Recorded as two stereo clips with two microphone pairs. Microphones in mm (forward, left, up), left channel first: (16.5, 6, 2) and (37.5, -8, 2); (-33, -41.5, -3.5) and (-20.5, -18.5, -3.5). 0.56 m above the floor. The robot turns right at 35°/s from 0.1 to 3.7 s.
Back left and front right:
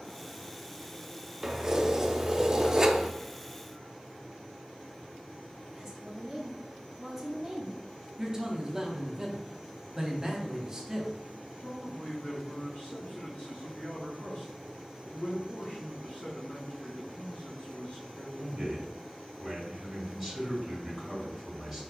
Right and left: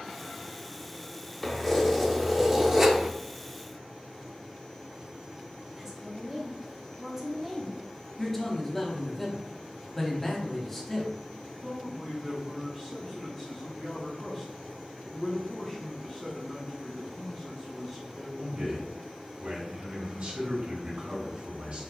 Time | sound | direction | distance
1.4 | keys jangling | 50° right | 0.5 m
5.8 | a woman speaking | 25° left | 1.2 m
8.2 | a man speaking | 65° right | 0.9 m
11.6 | a man speaking | 165° left | 1.7 m
18.4 | a man speaking | 65° left | 2 m